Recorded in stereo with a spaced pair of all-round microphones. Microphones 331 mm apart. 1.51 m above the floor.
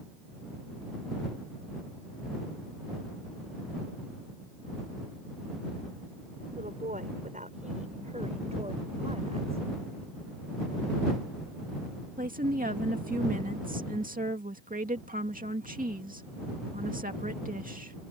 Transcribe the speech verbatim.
Little boy without eating hurrying toward the olives. Place in the oven a few minutes and serve with grated Parmesan cheese on a separate dish.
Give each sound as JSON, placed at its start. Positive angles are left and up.
{"t": 6.5, "sound": "a woman speaking", "side_deg": -25}
{"t": 12.2, "sound": "a woman speaking", "side_deg": -25}